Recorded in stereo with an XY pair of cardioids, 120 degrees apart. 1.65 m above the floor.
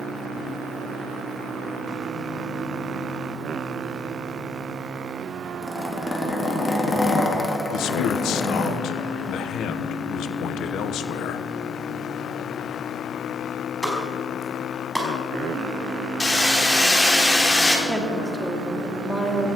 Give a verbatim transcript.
The spirit stopped. The hand was pointed elsewhere.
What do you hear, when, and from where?
5.6 s a zipper: 20° left, 3 m
7.7 s a man speaking: 65° left, 1.3 m
13.8 s a pop: 5° left, 5 m
16.2 s hammering: 10° left, 3.5 m
17.9 s a woman speaking: straight ahead, 3.5 m